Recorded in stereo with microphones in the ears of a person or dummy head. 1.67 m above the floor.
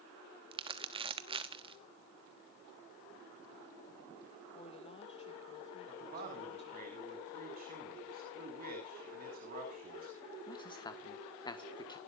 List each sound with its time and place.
0.5 s crumpling: 25° right (ahead or behind), 1.0 m
4.5 s a woman speaking: 40° left (ahead or behind), 2.5 m
5.9 s a man speaking: 45° right (ahead or behind), 8 m
10.5 s a man speaking: 30° left (ahead or behind), 1.6 m